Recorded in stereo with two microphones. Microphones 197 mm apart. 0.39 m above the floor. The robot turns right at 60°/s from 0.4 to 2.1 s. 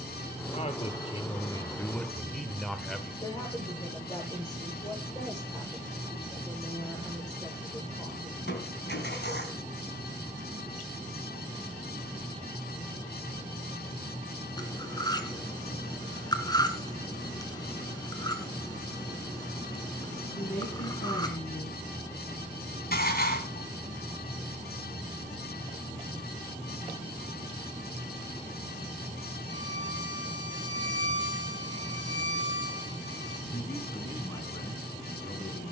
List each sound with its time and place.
0.5 s a man speaking: 80° left, 1.3 m; by 3.1 s 175° left, 1.3 m
3.2 s a woman speaking: 15° left (ahead or behind), 9.5 m
8.4 s crushing: 65° left (ahead or behind), 3 m
14.6 s cutlery clinking: 20° left (ahead or behind), 2.5 m
20.3 s a woman speaking: 50° left (ahead or behind), 4.5 m
22.9 s dishes clattering: 55° left (ahead or behind), 2.5 m
29.5 s a violin: 70° left (ahead or behind), 4 m
33.5 s a man speaking: 20° left (ahead or behind), 3.5 m